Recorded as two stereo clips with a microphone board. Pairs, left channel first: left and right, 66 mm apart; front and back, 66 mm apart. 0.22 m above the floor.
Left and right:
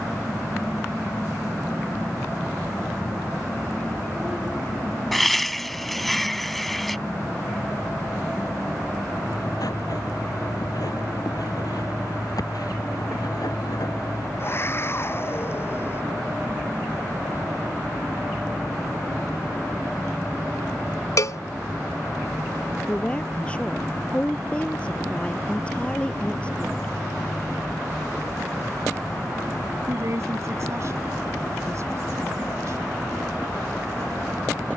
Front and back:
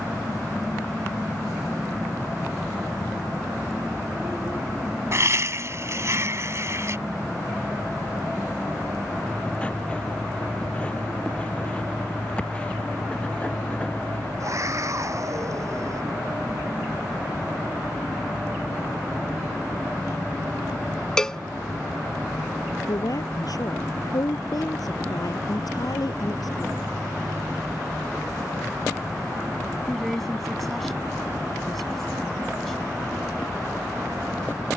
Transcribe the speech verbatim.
Beware ensure whole bean supply entirely unexplored. He raised in succession.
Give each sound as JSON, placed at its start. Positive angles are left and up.
{"t": 5.1, "sound": "laughter", "azimuth_deg": 175}
{"t": 9.3, "sound": "writing", "azimuth_deg": 75}
{"t": 14.4, "sound": "a scream", "azimuth_deg": 140}
{"t": 21.2, "sound": "a cowbell", "azimuth_deg": 80}
{"t": 22.9, "sound": "a woman speaking", "azimuth_deg": 20}
{"t": 29.9, "sound": "a woman speaking", "azimuth_deg": -85}